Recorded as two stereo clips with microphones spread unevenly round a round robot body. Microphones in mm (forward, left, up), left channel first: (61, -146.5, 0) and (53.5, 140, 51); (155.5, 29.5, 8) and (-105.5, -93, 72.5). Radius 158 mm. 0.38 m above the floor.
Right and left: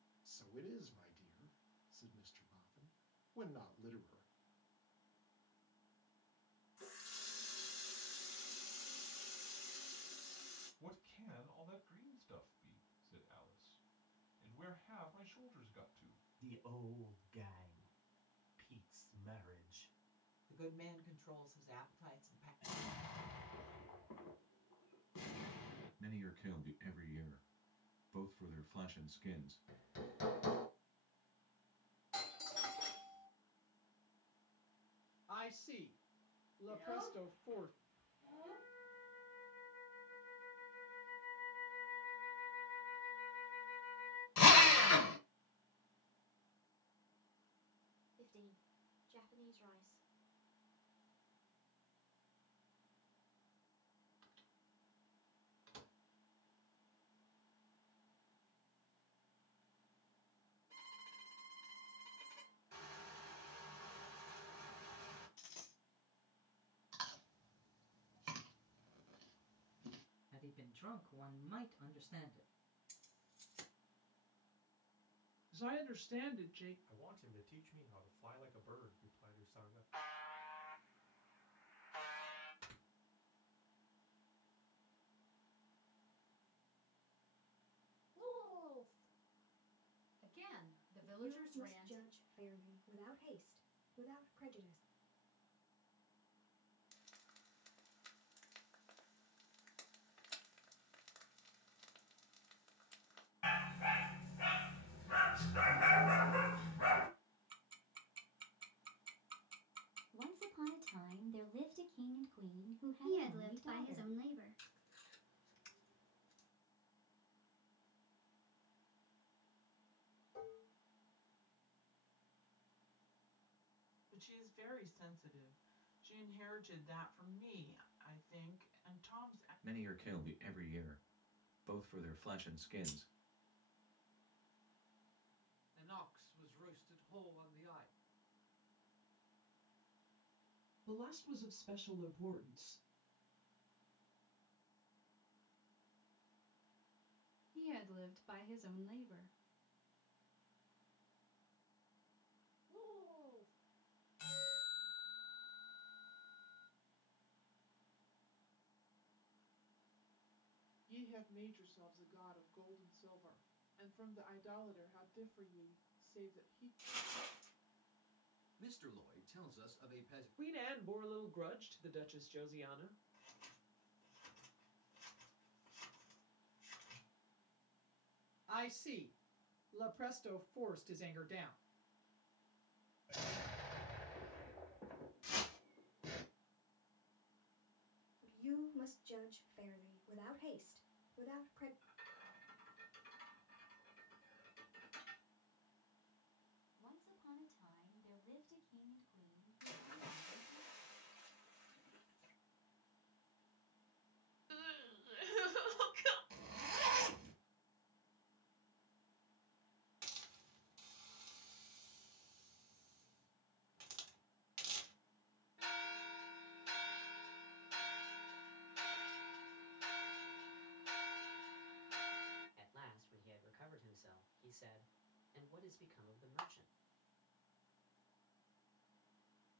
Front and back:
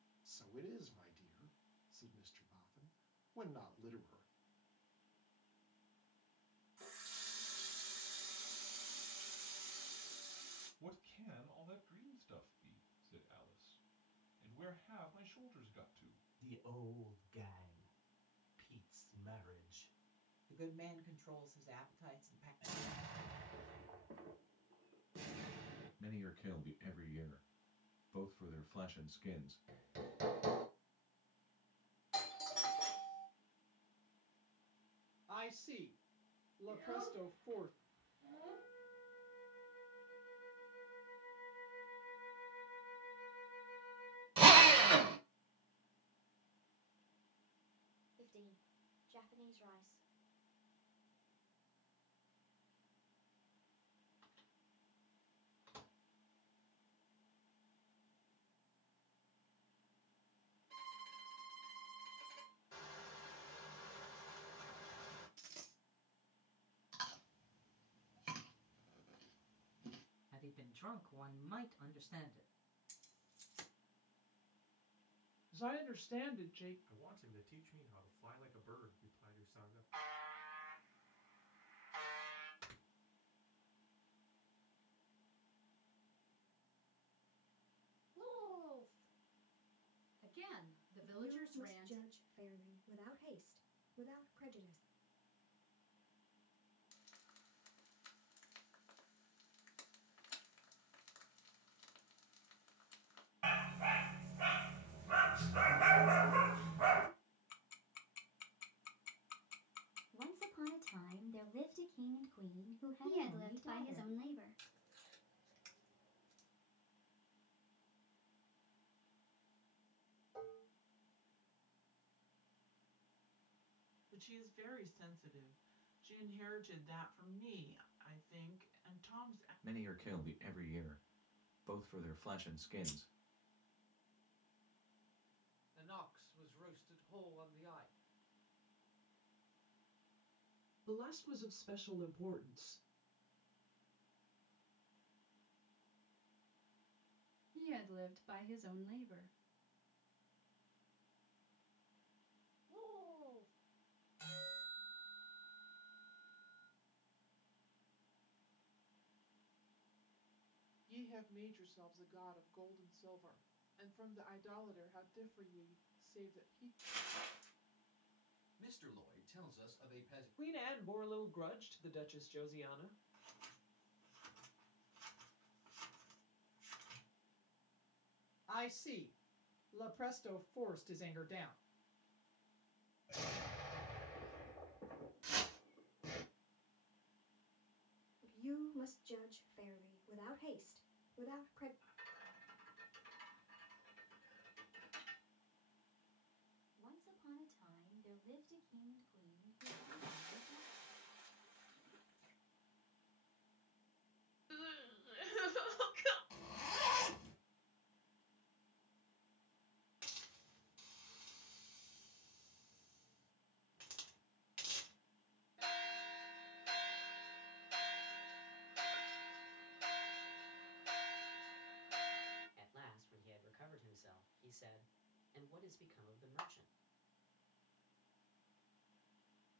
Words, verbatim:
"So it is, my dear," said Mr. Boffin, when not literary. "What can all that green stuff be?" said Alice. "And where have my shoulders got to?" "The old gang. Pete's marriage." "The good man controls his appetites and packs." "Many are killed every year, both for their flesh and skins." "I see. La presto forth." fifteen. Japanese rice. Had he been drunk, one might understand it. "As I understand it, Jake..." "I want him to teach me how to fly like a bird," replied Usanga. Wolf! Again, the villagers ran. "You must judge fairly, without haste, without prejudice." Once upon a time, there lived a king and queen who had he had lived daughter. by his own labor. But she is very sensitive. She inherited that from me, I think, and Tom's... "Many are killed every year, both for their flesh and skins." "An ox was roasted whole on the eye." "The last was of special importance." "He had lived by his own labor." Wolf! "Ye have made yourselves a god of gold and silver, and from the idolater how differ ye, save that he..." Mister Lloyd tells us of a peasant. "Queen Anne bore a little grudge to the Duchess Josiana." "I see. La Presto forced his anger down." "You must judge fairly, without haste, without pred..." Once upon a time, there lived a king and queen who had a daughter. At last, when he had recovered himself, he said, "And what is become of the merchant?"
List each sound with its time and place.
0.2 s a man speaking: 35° right, 0.9 m
6.8 s a running tap: 90° right, 1.0 m
10.8 s a man speaking: 165° left, 1.7 m
16.4 s a man speaking: 155° left, 1.6 m
20.5 s a woman speaking: 120° right, 1.4 m
22.6 s an explosion: 105° right, 0.7 m
26.0 s a man speaking: 45° left, 1.1 m
29.7 s hammering: 105° right, 1.0 m
32.1 s a doorbell: 35° right, 1.5 m
35.3 s a woman speaking: 75° right, 0.9 m
36.7 s a child speaking: 135° right, 0.7 m
38.5 s a flute: 140° left, 1.6 m
44.4 s a drill: 75° right, 0.7 m
48.2 s a woman speaking: 170° left, 1.4 m
54.2 s a microwave: 110° left, 0.8 m
60.7 s a violin: 175° right, 1.2 m
62.7 s crushing: 50° left, 1.6 m
65.4 s a dropped coin: 115° right, 0.6 m
66.9 s chewing: 140° left, 0.5 m
70.3 s a man speaking: 170° left, 1.8 m
72.9 s keys jangling: 165° left, 1.1 m
75.5 s a woman speaking: 75° left, 0.9 m
76.9 s a man speaking: 165° left, 1.9 m
79.9 s a buzzer: straight behind, 1.0 m
82.6 s snoring: 165° left, 1.4 m
88.2 s a woman speaking: 165° left, 1.8 m
91.0 s a woman speaking: 165° right, 0.9 m
96.9 s frying: 5° right, 0.8 m
103.4 s a dog barking: 120° right, 1.3 m
107.5 s ticking: 15° left, 0.5 m
110.1 s a woman speaking: 25° left, 0.9 m
113.0 s a woman speaking: 105° left, 0.9 m
114.6 s tape being pulled: 125° right, 1.3 m
120.3 s dishes clattering: 55° right, 1.0 m
124.1 s a woman speaking: 175° right, 1.8 m
129.6 s a man speaking: 115° left, 0.8 m
132.8 s scissors: 70° left, 1.8 m
135.8 s a man speaking: 105° left, 1.3 m
140.9 s a woman speaking: 175° left, 1.6 m
147.6 s a woman speaking: 145° right, 0.8 m
152.7 s a woman speaking: 175° left, 1.1 m
154.2 s a bell: 60° right, 0.7 m
160.9 s a woman speaking: 35° right, 1.0 m
166.8 s crumpling: 150° left, 1.6 m
168.6 s a man speaking: 105° left, 1.2 m
170.4 s a woman speaking: 30° left, 0.9 m
173.1 s scissors: 135° right, 1.0 m
178.5 s a woman speaking: 45° left, 0.9 m
183.1 s an explosion: 20° right, 1.4 m
185.2 s a whoosh: 110° right, 0.7 m
188.2 s a woman speaking: 5° right, 1.4 m
191.8 s a rattle: 95° right, 1.4 m
196.8 s a woman speaking: 140° right, 1.6 m
199.6 s a splash: 170° right, 1.7 m
204.5 s crying: 110° left, 0.6 m
206.3 s a zipper: 30° left, 0.8 m
210.0 s a hiss: 110° left, 0.9 m
215.6 s a bell: 160° left, 1.7 m
222.6 s a man speaking: 150° left, 1.2 m
226.4 s a camera shutter: 90° left, 1.1 m